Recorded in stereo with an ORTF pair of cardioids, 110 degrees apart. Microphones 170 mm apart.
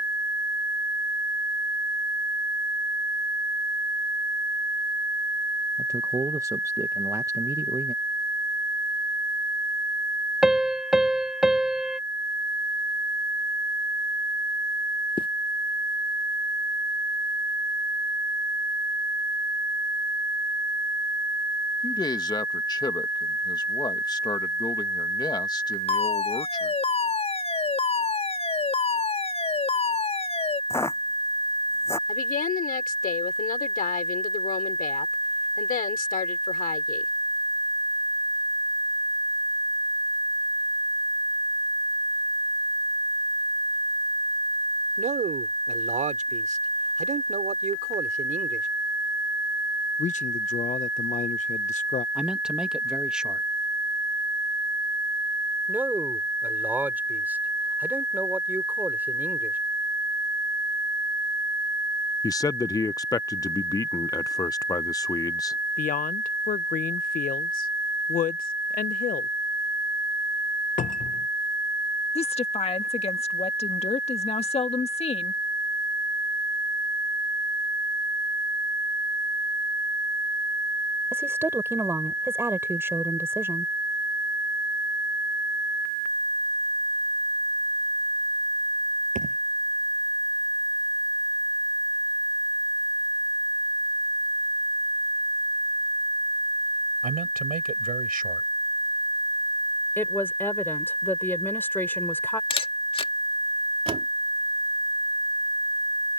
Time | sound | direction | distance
5.8 | a man speaking | 20° right | ?
10.4 | a piano | straight ahead | ?
15.2 | a zipper | 30° left | ?
21.8 | a man speaking | 25° left | ?
25.9 | a fire alarm | 40° left | ?
30.7 | footsteps | 15° left | ?
32.1 | a woman speaking | 65° left | ?
45.0 | a man speaking | 50° right | ?
50.0 | a man speaking | 50° left | ?
52.1 | a man speaking | 5° right | ?
55.7 | a man speaking | 10° right | ?
62.2 | a man speaking | 20° left | ?
65.8 | a woman speaking | 60° left | ?
70.8 | a cupboard door | 50° left | ?
72.2 | a woman speaking | 40° left | ?
81.1 | a woman speaking | 15° right | ?
89.2 | a thud | 55° right | ?
97.0 | a man speaking | 60° right | ?
100.0 | a woman speaking | 15° left | ?
102.5 | a camera shutter | 35° left | ?
103.9 | a door slam | 35° right | ?